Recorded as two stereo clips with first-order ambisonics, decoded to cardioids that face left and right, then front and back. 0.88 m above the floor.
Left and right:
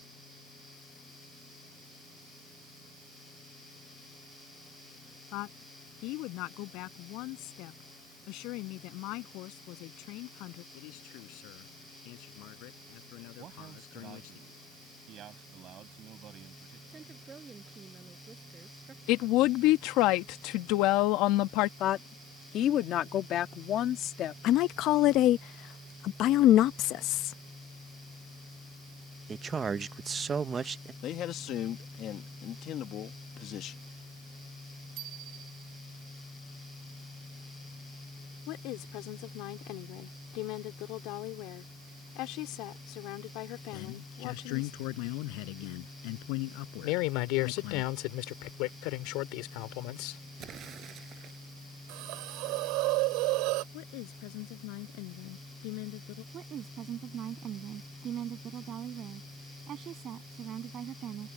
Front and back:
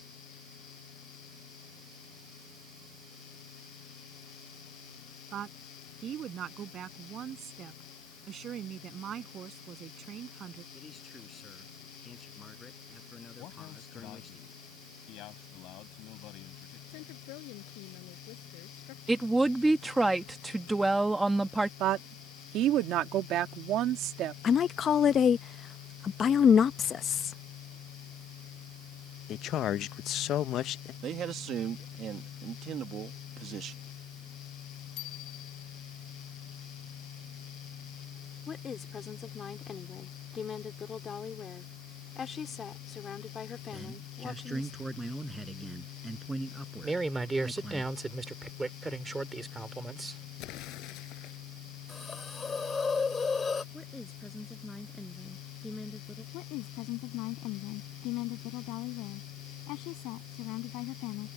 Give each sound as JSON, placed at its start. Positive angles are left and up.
{"t": 5.3, "sound": "a woman speaking", "azimuth_deg": 120}
{"t": 10.7, "sound": "a man speaking", "azimuth_deg": 75}
{"t": 13.4, "sound": "a man speaking", "azimuth_deg": -40}
{"t": 16.9, "sound": "a woman speaking", "azimuth_deg": -15}
{"t": 19.1, "sound": "a woman speaking", "azimuth_deg": 95}
{"t": 21.8, "sound": "a woman speaking", "azimuth_deg": 140}
{"t": 24.4, "sound": "a woman speaking", "azimuth_deg": 60}
{"t": 29.3, "sound": "a man speaking", "azimuth_deg": -25}
{"t": 31.0, "sound": "a man speaking", "azimuth_deg": 130}
{"t": 35.0, "sound": "a bicycle bell", "azimuth_deg": -40}
{"t": 38.5, "sound": "a woman speaking", "azimuth_deg": 65}
{"t": 43.7, "sound": "a man speaking", "azimuth_deg": 95}
{"t": 46.8, "sound": "a man speaking", "azimuth_deg": 100}
{"t": 50.4, "sound": "an explosion", "azimuth_deg": -35}
{"t": 51.9, "sound": "a hiss", "azimuth_deg": -75}
{"t": 53.7, "sound": "a woman speaking", "azimuth_deg": 85}
{"t": 56.3, "sound": "a woman speaking", "azimuth_deg": -35}